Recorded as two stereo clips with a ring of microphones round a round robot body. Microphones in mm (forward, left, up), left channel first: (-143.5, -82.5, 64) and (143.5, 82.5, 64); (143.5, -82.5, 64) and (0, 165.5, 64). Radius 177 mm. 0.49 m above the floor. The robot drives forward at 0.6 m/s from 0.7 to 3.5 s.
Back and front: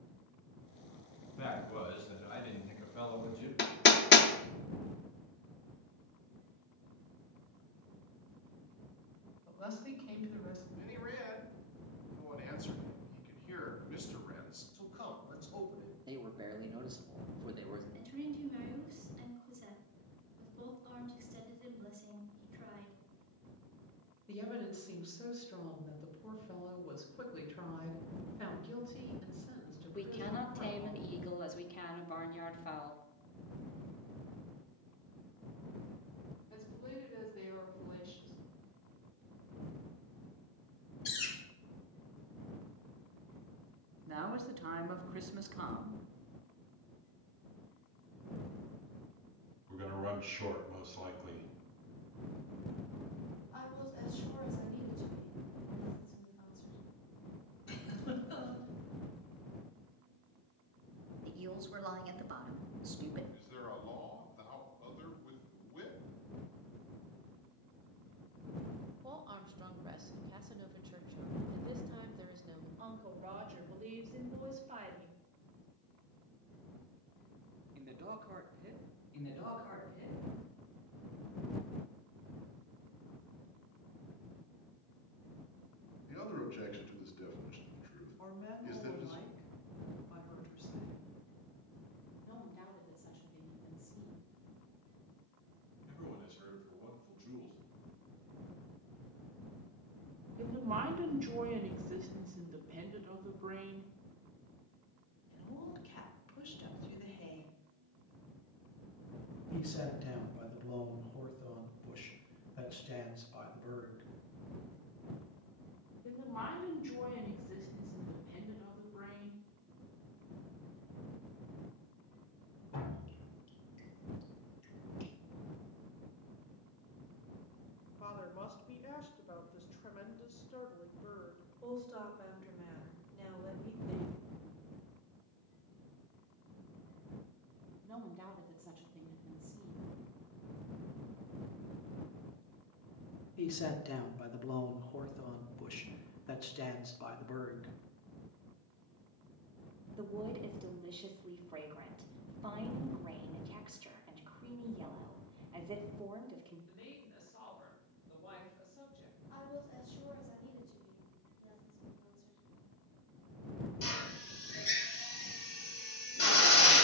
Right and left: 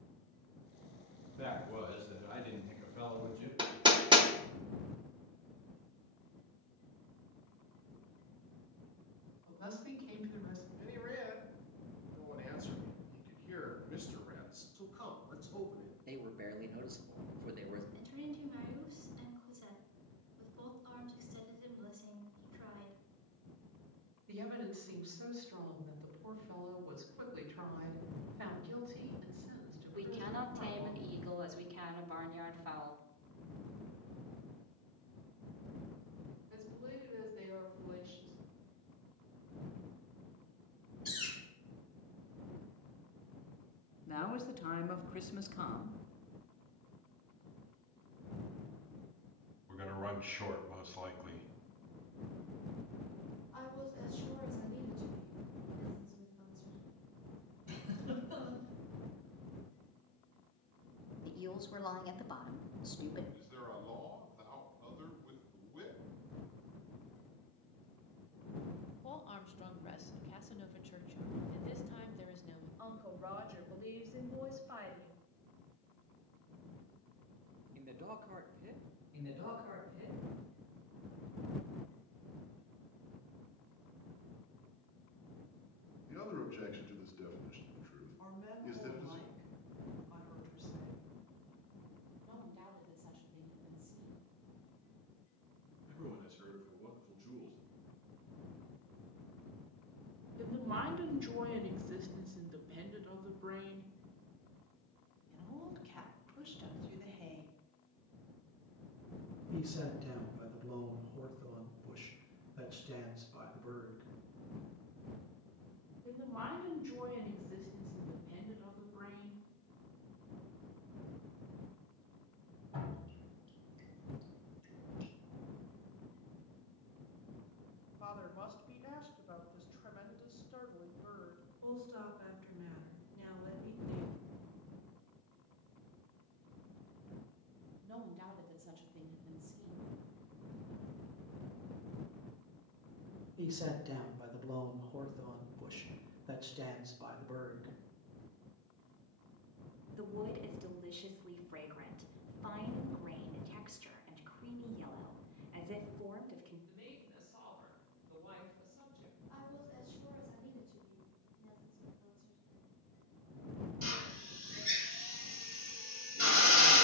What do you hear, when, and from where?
1.4 s a man speaking: straight behind, 2.5 m
3.6 s hammering: straight behind, 0.7 m
9.4 s a woman speaking: 135° left, 2.5 m
10.8 s a man speaking: 140° right, 2 m
14.7 s a man speaking: 150° right, 2.5 m
16.1 s a man speaking: 95° left, 0.7 m
17.9 s a woman speaking: 90° left, 1.9 m
24.3 s a woman speaking: 140° left, 1.7 m
29.9 s a woman speaking: 150° left, 1.0 m
36.5 s a woman speaking: 150° left, 1.8 m
41.0 s a bird: 160° right, 1.5 m
44.1 s a man speaking: 5° right, 0.9 m
49.7 s a man speaking: 35° left, 1.4 m
53.5 s a woman speaking: 155° right, 3.5 m
57.7 s a giggle: 175° right, 2.5 m
61.2 s a woman speaking: 10° left, 0.9 m
63.3 s a man speaking: 155° right, 2.5 m
69.0 s a woman speaking: 30° right, 0.7 m
72.8 s a woman speaking: 55° left, 1.2 m
77.8 s a man speaking: 75° left, 0.8 m
79.1 s a man speaking: straight behind, 3.5 m
86.1 s a man speaking: 140° right, 1.7 m
88.2 s a woman speaking: 155° right, 2.5 m
92.2 s a woman speaking: 175° left, 1.5 m
95.9 s a man speaking: 150° right, 3 m
100.4 s a woman speaking: 90° left, 1.2 m
105.3 s a woman speaking: 150° right, 1.4 m
109.5 s a man speaking: 150° right, 3 m
116.0 s a woman speaking: 160° right, 2.0 m
122.7 s dripping: 165° right, 3 m
128.0 s a woman speaking: 105° right, 0.7 m
131.6 s a woman speaking: 120° left, 2.5 m
137.8 s a woman speaking: 115° left, 1.0 m
143.4 s a man speaking: 170° right, 0.9 m
150.0 s a woman speaking: 105° left, 1.2 m
156.7 s a woman speaking: 160° left, 1.7 m
159.3 s a woman speaking: 160° right, 3 m
163.8 s a drill: 165° left, 2.5 m